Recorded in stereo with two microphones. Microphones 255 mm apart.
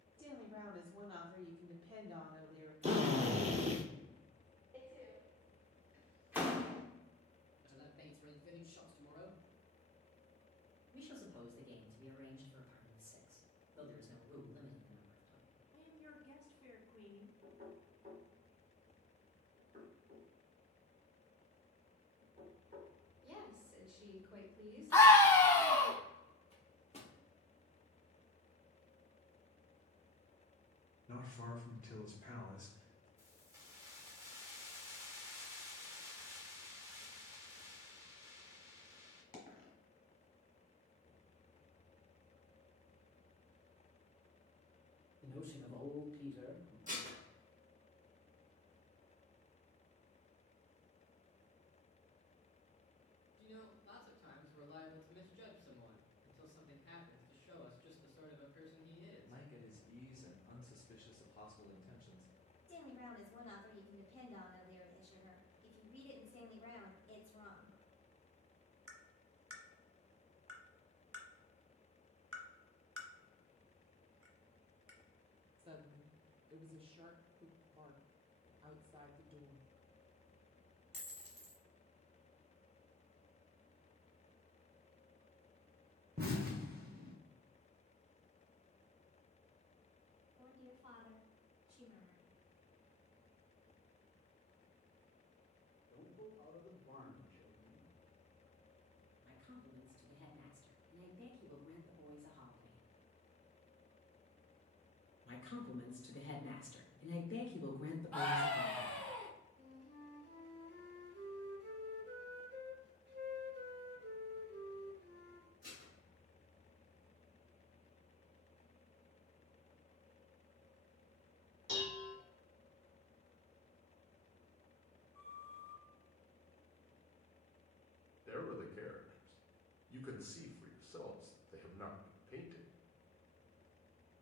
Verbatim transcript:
Stanley Brown is one author you can depend on over there. They do. Are that Bates ready for any shots tomorrow? We shall suppose the game to be arranged for a party of six, though there is no rule limiting the number of time. I am your guest, fair queen. Yes, said she, quite pleased. Not far from Till's palace, the notion of old Peter. You know, lots of times we're liable to misjudge someone until something happens to show us just the sort of a person he is. Like at his ease and unsuspicious of hostile intentions. Stanley Brown is one author you can depend on over there at Isherher. If you read it in Stanley Brown, it's wrong. Suddenly, there was a sharp, quick bark outside the door. Oh, dear father, she murmured. Don't go out of the barn, children. My compliments to the headmaster, and I beg he will grant the boys a holiday. My compliments to the headmaster, and I beg he will grant the boys a holiday. There were the characters. You can see for yourselves they have not been painted.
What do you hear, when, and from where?
0.2 s a woman speaking: 20° right (ahead or behind), 0.8 m
2.8 s a drill: 25° right (ahead or behind), 0.8 m
4.7 s a door slam: 5° right (ahead or behind), 0.8 m
7.6 s a man speaking: 35° left (ahead or behind), 1.1 m
10.9 s a man speaking: 10° right (ahead or behind), 1.9 m
15.7 s a woman speaking: 25° left (ahead or behind), 0.8 m
17.4 s knocking: 35° right (ahead or behind), 1.2 m
23.2 s a woman speaking: 5° right (ahead or behind), 1.7 m
24.9 s a scream: 10° left (ahead or behind), 0.7 m
26.5 s a microwave: 25° left (ahead or behind), 0.9 m
31.1 s a man speaking: 30° left (ahead or behind), 0.8 m
33.2 s keys jangling: 10° right (ahead or behind), 0.8 m
39.3 s a dropped coin: 30° left (ahead or behind), 1.4 m
45.2 s a man speaking: 10° left (ahead or behind), 1.1 m
46.9 s dishes clattering: 30° right (ahead or behind), 0.9 m
53.4 s a man speaking: 45° left (ahead or behind), 1.0 m
59.3 s a man speaking: 35° left (ahead or behind), 0.8 m
62.7 s a woman speaking: 25° left (ahead or behind), 1.0 m
68.9 s tapping: 60° right (ahead or behind), 0.7 m
75.6 s a woman speaking: 20° right (ahead or behind), 0.7 m
80.9 s a dropped coin: 65° left (ahead or behind), 0.8 m
86.2 s an explosion: 40° right (ahead or behind), 0.7 m
90.4 s a woman speaking: 25° right (ahead or behind), 1.7 m
95.9 s a man speaking: 35° left (ahead or behind), 1.5 m
99.2 s a woman speaking: 40° right (ahead or behind), 2.0 m
105.2 s a woman speaking: 50° left (ahead or behind), 1.2 m
108.1 s a scream: 5° left (ahead or behind), 1.7 m
109.6 s a flute: 45° right (ahead or behind), 0.7 m
115.6 s dishes clattering: 50° left (ahead or behind), 1.6 m
121.7 s dishes clattering: 50° right (ahead or behind), 0.8 m
125.1 s a flute: 10° left (ahead or behind), 0.7 m
128.3 s a man speaking: 10° left (ahead or behind), 1.1 m